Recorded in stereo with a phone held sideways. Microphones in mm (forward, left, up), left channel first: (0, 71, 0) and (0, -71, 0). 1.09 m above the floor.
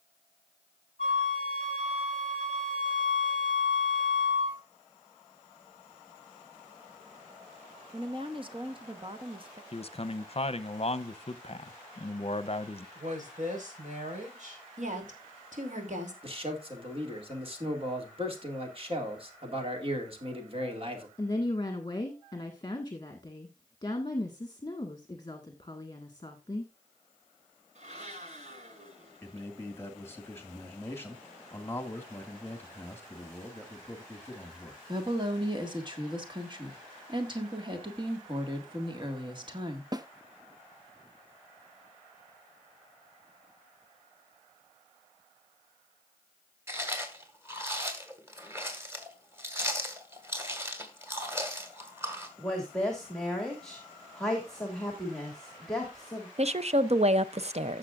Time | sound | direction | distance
1.0 | a flute | 50° right (ahead or behind) | 7 m
7.9 | a woman speaking | 35° right (ahead or behind) | 1.1 m
9.7 | a man speaking | 45° left (ahead or behind) | 0.7 m
12.9 | a woman speaking | 60° right (ahead or behind) | 5 m
14.8 | a woman speaking | 60° right (ahead or behind) | 3 m
16.2 | a man speaking | 40° right (ahead or behind) | 2 m
21.2 | a woman speaking | 30° left (ahead or behind) | 1.5 m
27.8 | a blender | 50° right (ahead or behind) | 7 m
29.2 | a man speaking | 15° left (ahead or behind) | 2.0 m
34.9 | a woman speaking | 35° right (ahead or behind) | 1.9 m
39.9 | a snare drum | 30° right (ahead or behind) | 0.5 m
46.7 | chewing | 15° right (ahead or behind) | 1.9 m
52.4 | a woman speaking | 5° left (ahead or behind) | 2 m
56.4 | a woman speaking | 50° right (ahead or behind) | 0.6 m